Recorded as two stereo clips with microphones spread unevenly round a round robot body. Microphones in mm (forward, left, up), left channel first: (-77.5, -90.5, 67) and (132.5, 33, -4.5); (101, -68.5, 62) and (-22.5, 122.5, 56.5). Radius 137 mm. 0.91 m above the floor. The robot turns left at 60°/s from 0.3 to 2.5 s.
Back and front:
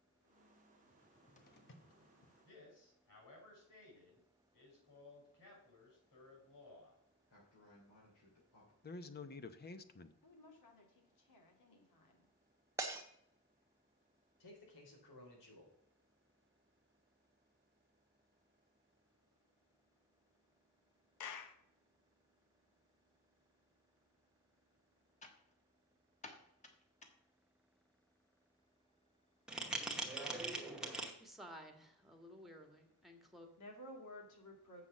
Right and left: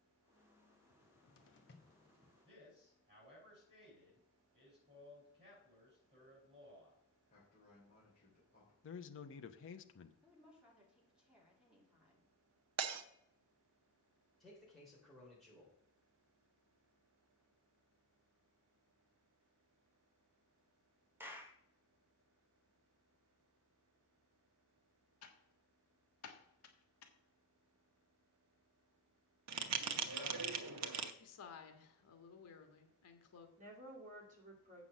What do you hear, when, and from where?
0.9 s a cupboard door: 55° right, 1.2 m; by 2.3 s 140° right, 1.2 m
2.4 s a man speaking: 165° right, 6 m; by 7.0 s 170° right, 6 m
7.3 s a man speaking: 120° right, 3 m
8.8 s a man speaking: 95° right, 0.9 m
10.2 s a woman speaking: 150° right, 2.5 m
12.8 s breaking glass: 120° left, 0.7 m
14.4 s a man speaking: 145° right, 4 m
21.2 s a clap: 160° right, 1.0 m
25.2 s typing on a keyboard: 85° right, 1.5 m
29.5 s a bell: 125° left, 0.8 m
31.2 s a woman speaking: 55° right, 1.8 m
33.6 s a woman speaking: straight behind, 2.5 m